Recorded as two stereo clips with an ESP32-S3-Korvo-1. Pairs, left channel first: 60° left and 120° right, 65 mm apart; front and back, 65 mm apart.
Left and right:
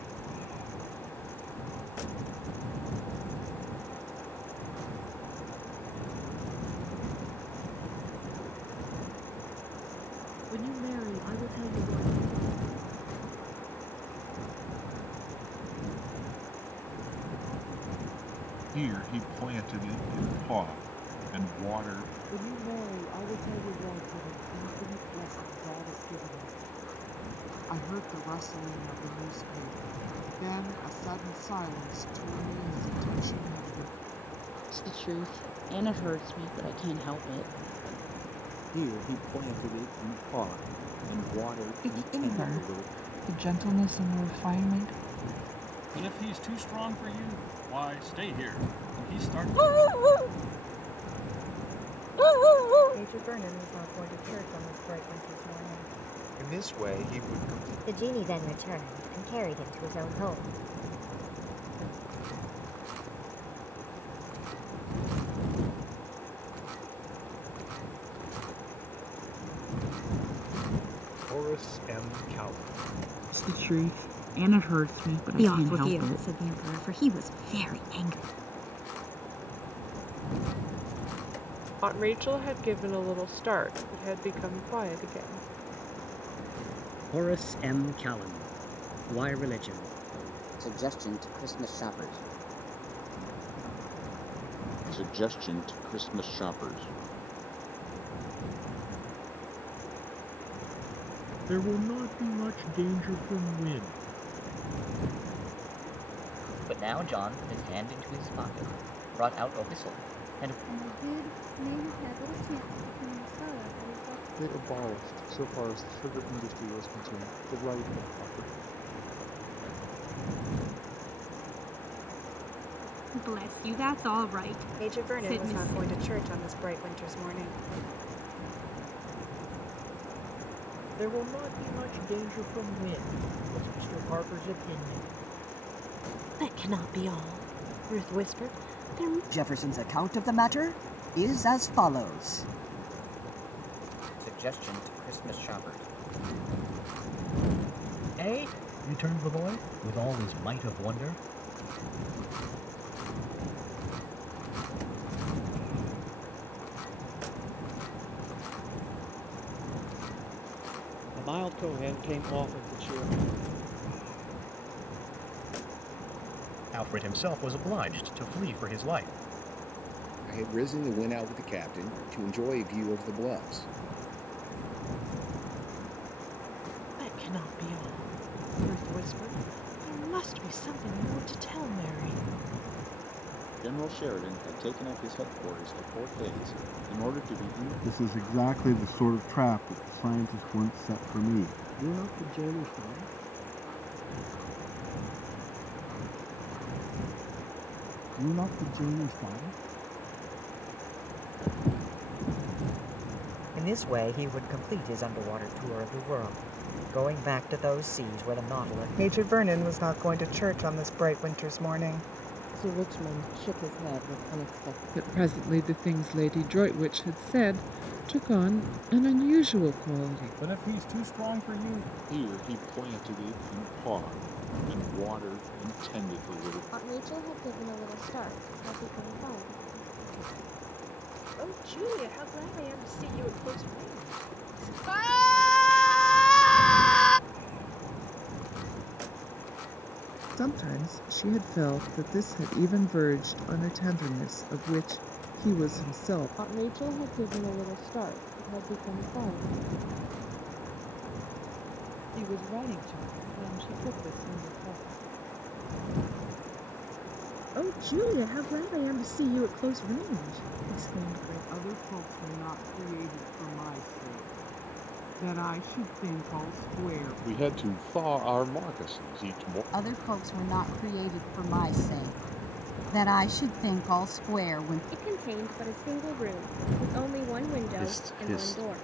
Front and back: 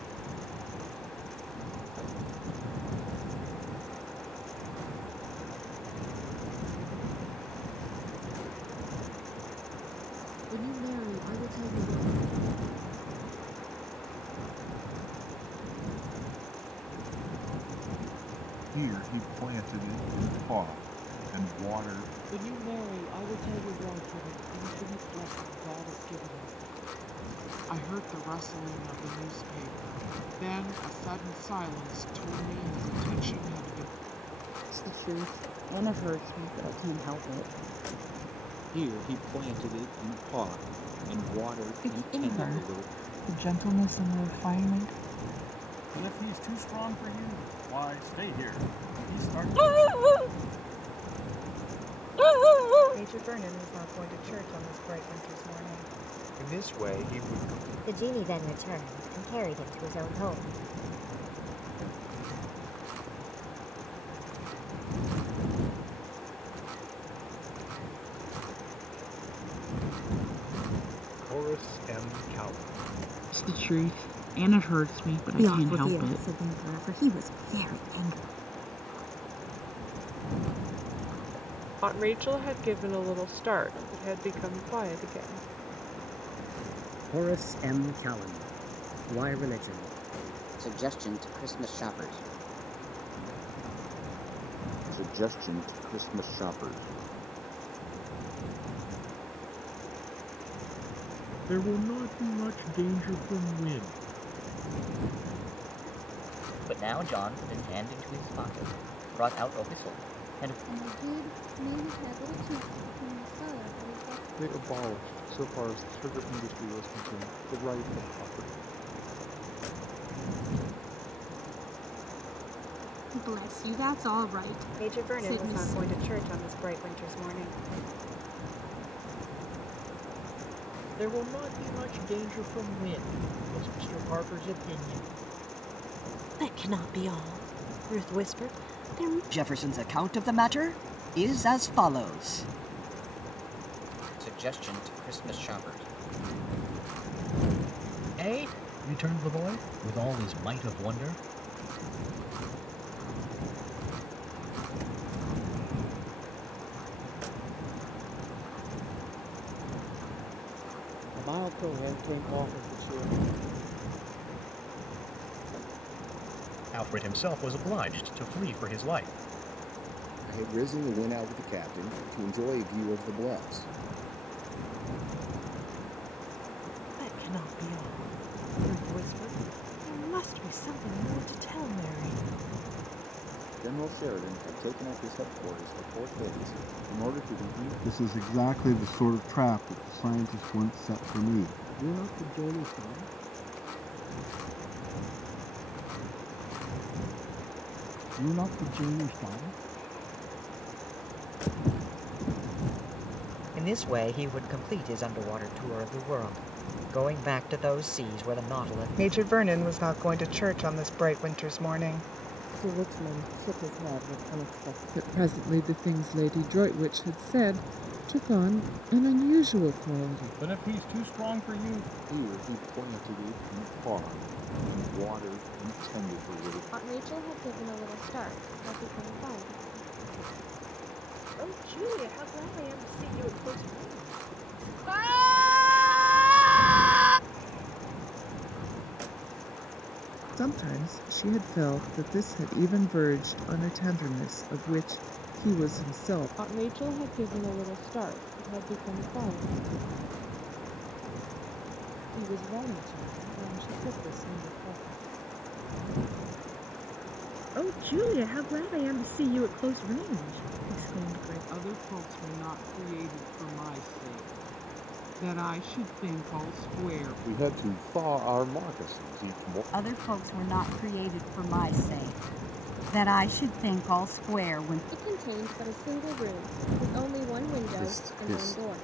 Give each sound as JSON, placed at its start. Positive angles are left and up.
{"t": 10.5, "sound": "a woman speaking", "azimuth_deg": 180}
{"t": 18.7, "sound": "a man speaking", "azimuth_deg": 165}
{"t": 22.3, "sound": "a woman speaking", "azimuth_deg": 105}
{"t": 27.7, "sound": "a woman speaking", "azimuth_deg": 80}
{"t": 34.7, "sound": "a woman speaking", "azimuth_deg": 135}
{"t": 38.7, "sound": "a man speaking", "azimuth_deg": 110}
{"t": 41.8, "sound": "a woman speaking", "azimuth_deg": -55}
{"t": 45.9, "sound": "a man speaking", "azimuth_deg": -35}
{"t": 49.6, "sound": "a dog barking", "azimuth_deg": 80}
{"t": 52.9, "sound": "a woman speaking", "azimuth_deg": 95}
{"t": 56.4, "sound": "a man speaking", "azimuth_deg": -45}
{"t": 57.9, "sound": "a woman speaking", "azimuth_deg": 25}
{"t": 71.3, "sound": "a man speaking", "azimuth_deg": 0}
{"t": 73.3, "sound": "a woman speaking", "azimuth_deg": -65}
{"t": 75.4, "sound": "a woman speaking", "azimuth_deg": 145}
{"t": 81.8, "sound": "a woman speaking", "azimuth_deg": -150}
{"t": 87.1, "sound": "a man speaking", "azimuth_deg": 140}
{"t": 90.6, "sound": "a man speaking", "azimuth_deg": 85}
{"t": 94.9, "sound": "a man speaking", "azimuth_deg": 140}
{"t": 101.5, "sound": "a man speaking", "azimuth_deg": -55}
{"t": 106.7, "sound": "a man speaking", "azimuth_deg": -55}
{"t": 110.7, "sound": "a woman speaking", "azimuth_deg": -165}
{"t": 114.4, "sound": "a man speaking", "azimuth_deg": 70}
{"t": 123.1, "sound": "a woman speaking", "azimuth_deg": 180}
{"t": 124.8, "sound": "a woman speaking", "azimuth_deg": -40}
{"t": 131.0, "sound": "a man speaking", "azimuth_deg": -115}
{"t": 136.4, "sound": "a woman speaking", "azimuth_deg": -110}
{"t": 139.3, "sound": "a man speaking", "azimuth_deg": 90}
{"t": 144.2, "sound": "a man speaking", "azimuth_deg": 95}
{"t": 148.2, "sound": "a man speaking", "azimuth_deg": 110}
{"t": 161.2, "sound": "a man speaking", "azimuth_deg": 165}
{"t": 166.7, "sound": "a man speaking", "azimuth_deg": -60}
{"t": 170.3, "sound": "a man speaking", "azimuth_deg": 155}
{"t": 177.0, "sound": "a woman speaking", "azimuth_deg": 0}
{"t": 183.6, "sound": "a man speaking", "azimuth_deg": 145}
{"t": 187.8, "sound": "a man speaking", "azimuth_deg": 20}
{"t": 191.8, "sound": "a man speaking", "azimuth_deg": -45}
{"t": 198.2, "sound": "a man speaking", "azimuth_deg": -120}
{"t": 201.5, "sound": "footsteps", "azimuth_deg": 10}
{"t": 203.6, "sound": "a man speaking", "azimuth_deg": -110}
{"t": 209.0, "sound": "a woman speaking", "azimuth_deg": -105}
{"t": 212.6, "sound": "a woman speaking", "azimuth_deg": 145}
{"t": 214.9, "sound": "a woman speaking", "azimuth_deg": 165}
{"t": 220.4, "sound": "a man speaking", "azimuth_deg": -125}
{"t": 222.1, "sound": "a man speaking", "azimuth_deg": 155}
{"t": 226.7, "sound": "a woman speaking", "azimuth_deg": 75}
{"t": 231.4, "sound": "a woman speaking", "azimuth_deg": 170}
{"t": 234.9, "sound": "a shout", "azimuth_deg": 130}
{"t": 240.4, "sound": "a woman speaking", "azimuth_deg": 30}
{"t": 246.4, "sound": "a woman speaking", "azimuth_deg": 75}
{"t": 252.2, "sound": "a woman speaking", "azimuth_deg": 170}
{"t": 257.6, "sound": "a woman speaking", "azimuth_deg": -120}
{"t": 261.5, "sound": "a woman speaking", "azimuth_deg": 110}
{"t": 267.2, "sound": "a man speaking", "azimuth_deg": 145}
{"t": 269.7, "sound": "a woman speaking", "azimuth_deg": 50}
{"t": 274.9, "sound": "a woman speaking", "azimuth_deg": 180}
{"t": 277.8, "sound": "a man speaking", "azimuth_deg": 145}